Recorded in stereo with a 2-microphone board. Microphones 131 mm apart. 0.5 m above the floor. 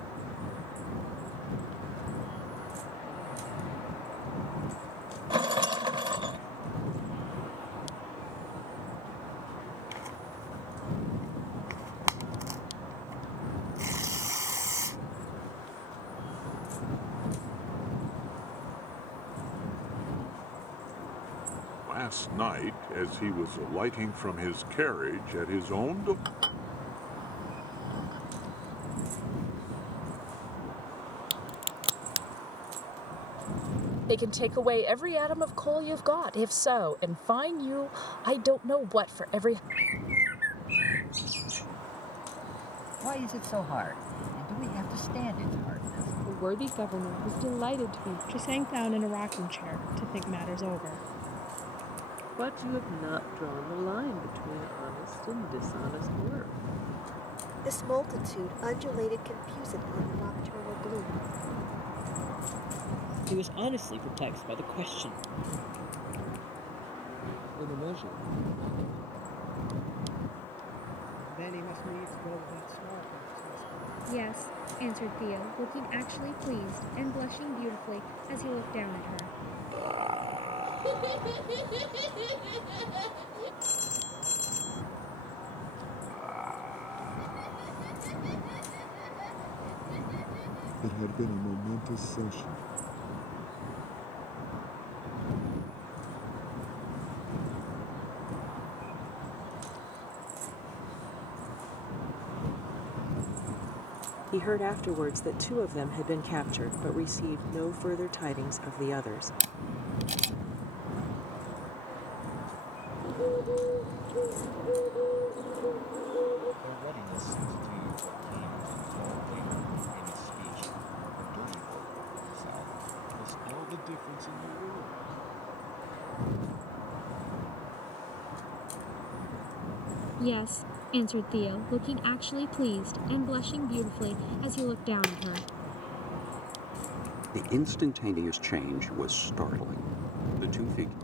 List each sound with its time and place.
5.3 s a rattle: 40° right (ahead or behind)
9.9 s tearing paper: 25° right (ahead or behind)
21.9 s a man speaking: 20° right (ahead or behind)
26.2 s dishes clattering: 35° right (ahead or behind)
31.3 s a crack: 45° right (ahead or behind)
34.1 s a woman speaking: 30° right (ahead or behind)
39.7 s a bird: 20° right (ahead or behind)
43.0 s a man speaking: 10° left (ahead or behind)
46.3 s a woman speaking: 10° left (ahead or behind)
48.3 s a woman speaking: centre (ahead or behind)
52.4 s a woman speaking: 20° right (ahead or behind)
57.6 s a woman speaking: centre (ahead or behind)
63.3 s a man speaking: 60° right (ahead or behind)
67.6 s a man speaking: 55° right (ahead or behind)
71.2 s a man speaking: 75° left (ahead or behind)
74.1 s a woman speaking: 80° left
79.7 s laughter: 45° right (ahead or behind)
83.6 s a phone ringing: 80° left
86.1 s laughter: 5° right (ahead or behind)
90.8 s a man speaking: 75° left (ahead or behind)
104.3 s a woman speaking: 20° left (ahead or behind)
109.4 s a camera shutter: 70° right (ahead or behind)
113.0 s a bird: 40° left (ahead or behind)
116.6 s a man speaking: 70° right (ahead or behind)
123.5 s a man speaking: 75° right (ahead or behind)
130.2 s a woman speaking: 45° left (ahead or behind)
135.0 s a splash: 5° right (ahead or behind)
137.3 s a man speaking: 25° right (ahead or behind)